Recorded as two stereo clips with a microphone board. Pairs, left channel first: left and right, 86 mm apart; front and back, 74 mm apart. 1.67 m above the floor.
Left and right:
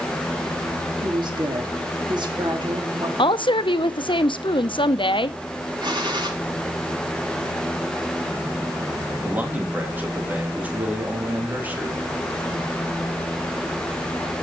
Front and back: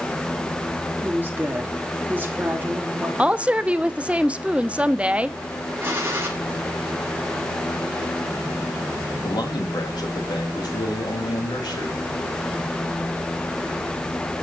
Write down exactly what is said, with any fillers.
He's dead. He's cracking. I'll serve you with the same spoon someday. The monkey branch of the bank was really only a nursery.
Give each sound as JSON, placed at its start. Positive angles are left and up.
{"t": 1.0, "sound": "a woman speaking", "azimuth_deg": -115, "distance_m": 3.5}
{"t": 3.2, "sound": "a woman speaking", "azimuth_deg": 110, "distance_m": 0.8}
{"t": 5.8, "sound": "a gunshot", "azimuth_deg": -120, "distance_m": 6.5}
{"t": 9.2, "sound": "a man speaking", "azimuth_deg": -20, "distance_m": 3.5}